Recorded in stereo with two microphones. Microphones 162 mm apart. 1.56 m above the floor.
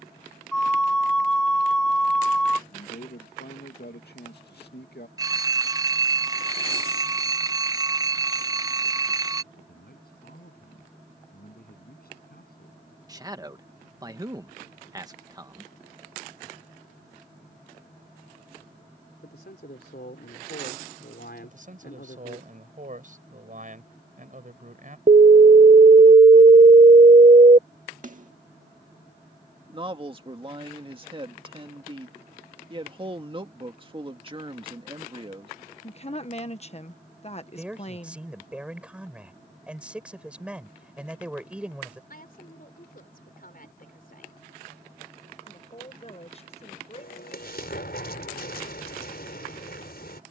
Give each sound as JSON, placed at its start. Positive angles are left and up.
{"t": 0.5, "sound": "a flute", "side_deg": 5}
{"t": 2.7, "sound": "a man speaking", "side_deg": 80}
{"t": 5.2, "sound": "a phone ringing", "side_deg": -20}
{"t": 9.5, "sound": "a man speaking", "side_deg": 65}
{"t": 13.1, "sound": "a man speaking", "side_deg": -20}
{"t": 19.2, "sound": "a man speaking", "side_deg": 75}
{"t": 21.4, "sound": "a man speaking", "side_deg": -55}
{"t": 25.1, "sound": "an alarm", "side_deg": -50}
{"t": 28.0, "sound": "a snare drum", "side_deg": -50}
{"t": 29.7, "sound": "a man speaking", "side_deg": -30}
{"t": 35.8, "sound": "a woman speaking", "side_deg": 40}
{"t": 37.6, "sound": "a man speaking", "side_deg": -5}
{"t": 42.1, "sound": "a woman speaking", "side_deg": 60}
{"t": 45.5, "sound": "a woman speaking", "side_deg": 40}
{"t": 47.0, "sound": "an explosion", "side_deg": 70}